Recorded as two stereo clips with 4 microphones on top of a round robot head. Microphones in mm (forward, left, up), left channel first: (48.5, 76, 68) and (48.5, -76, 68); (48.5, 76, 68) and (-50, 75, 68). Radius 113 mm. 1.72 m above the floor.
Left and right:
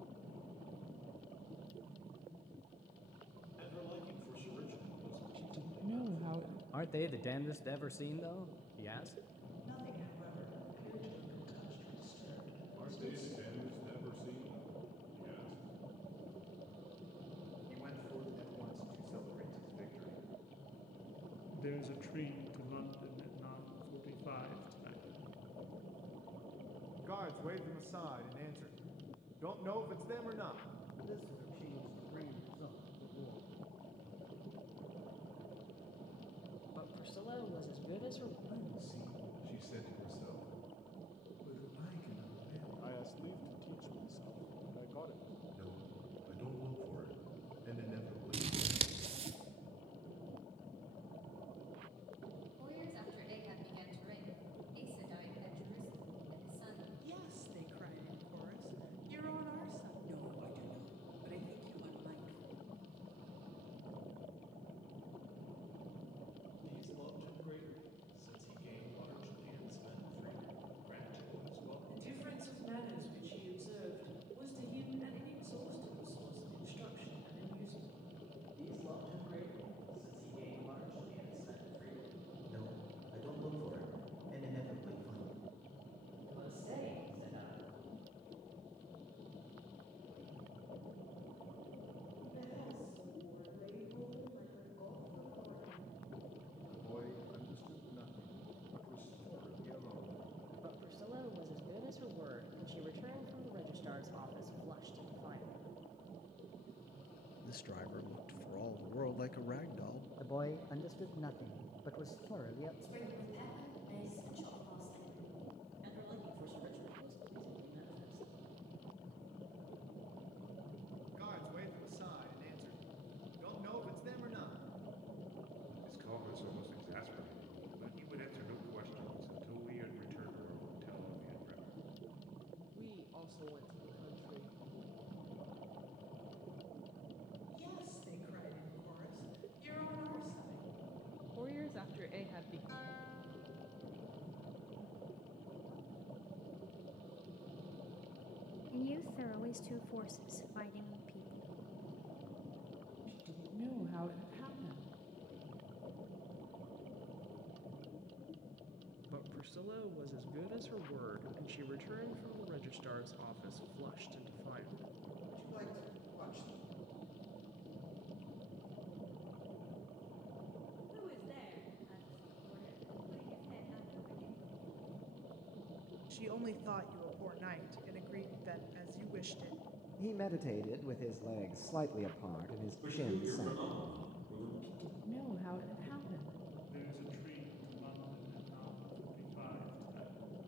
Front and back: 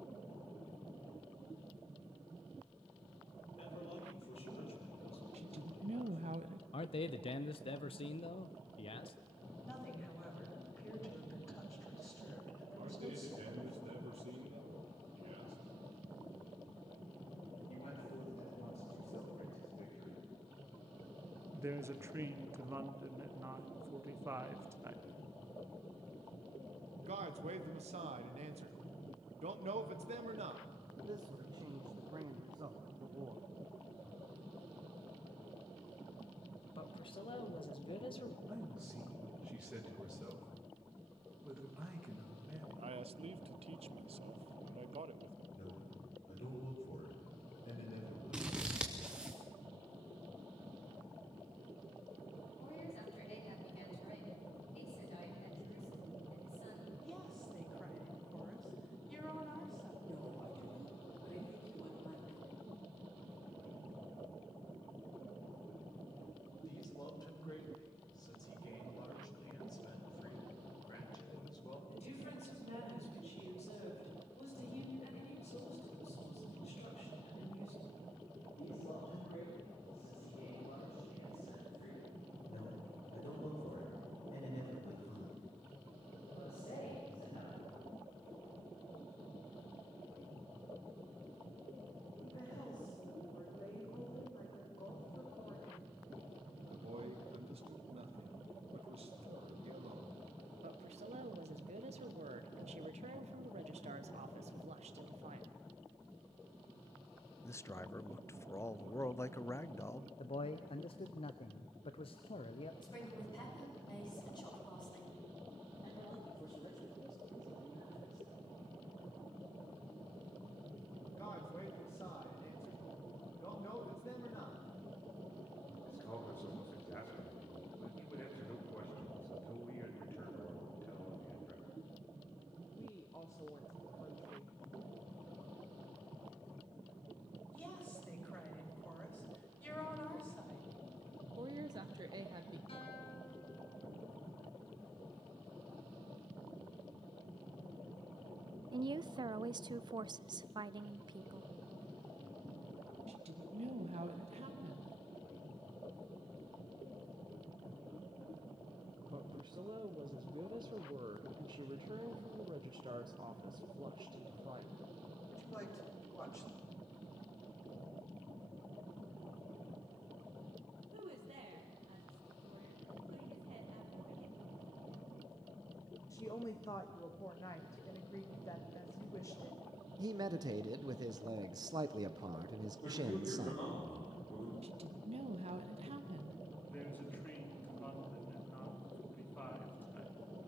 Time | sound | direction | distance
3.6 | a man speaking | 15° left | 6 m
5.3 | a woman speaking | 155° right | 0.7 m
6.7 | a man speaking | 20° left | 0.6 m
9.6 | a woman speaking | 60° left | 8 m
12.8 | a man speaking | 170° right | 2.5 m
17.7 | a man speaking | straight ahead | 3 m
21.5 | a woman speaking | 120° left | 1.7 m
27.0 | a man speaking | 170° right | 1.2 m
31.1 | a man speaking | 135° left | 1.0 m
36.8 | a woman speaking | 30° left | 2 m
38.5 | a man speaking | 100° left | 2.5 m
42.8 | a man speaking | 160° left | 0.6 m
45.5 | a man speaking | 10° right | 7 m
48.3 | scissors | 100° right | 0.5 m
52.6 | a woman speaking | 30° right | 5.5 m
57.0 | a woman speaking | 85° right | 2 m
60.0 | a woman speaking | 75° right | 4 m
66.7 | a man speaking | 50° left | 6 m
71.9 | a woman speaking | 15° right | 8 m
78.6 | a man speaking | 5° right | 5 m
82.5 | a man speaking | 5° right | 5.5 m
86.3 | a man speaking | 40° right | 5 m
92.2 | a woman speaking | 45° left | 5 m
96.7 | a man speaking | 170° left | 3 m
100.6 | a woman speaking | 160° right | 1.3 m
107.4 | a man speaking | 65° left | 0.7 m
110.2 | a man speaking | 25° left | 0.7 m
112.8 | a woman speaking | 40° left | 10 m
115.8 | a man speaking | 65° right | 2.5 m
121.1 | a man speaking | 75° right | 2.5 m
125.8 | a man speaking | 75° right | 3 m
132.7 | a woman speaking | 55° right | 0.6 m
137.5 | a woman speaking | 70° left | 8 m
141.4 | a woman speaking | 170° right | 0.7 m
142.7 | a guitar | 20° left | 4 m
148.7 | a woman speaking | 135° left | 0.5 m
153.1 | a woman speaking | 170° right | 2 m
159.1 | a woman speaking | 115° right | 0.9 m
165.3 | a man speaking | 60° left | 6.5 m
170.9 | a woman speaking | straight behind | 1.8 m
176.1 | a woman speaking | 70° right | 1.0 m
180.0 | a man speaking | 165° left | 0.7 m
182.8 | a man speaking | 35° right | 6.5 m
184.6 | a woman speaking | 170° left | 1.4 m
186.6 | a woman speaking | 75° left | 5 m